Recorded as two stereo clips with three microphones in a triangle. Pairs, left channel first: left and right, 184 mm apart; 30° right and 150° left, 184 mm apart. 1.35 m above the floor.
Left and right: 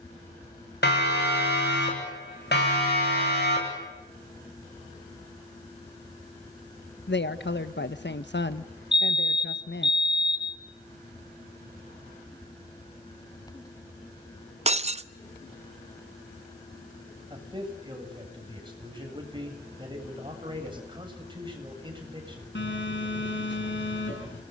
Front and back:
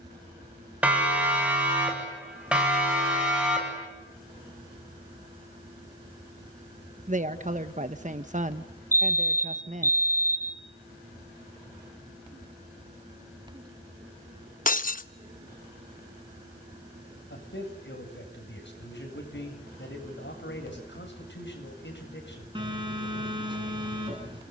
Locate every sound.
0.8 s a siren: 65° left, 8 m
7.1 s a woman speaking: 105° left, 1.3 m
8.9 s a fire alarm: 145° left, 1.2 m
14.7 s breaking glass: 45° right, 0.8 m
17.3 s a man speaking: 25° right, 8.5 m
22.6 s a phone buzzing: 85° left, 7 m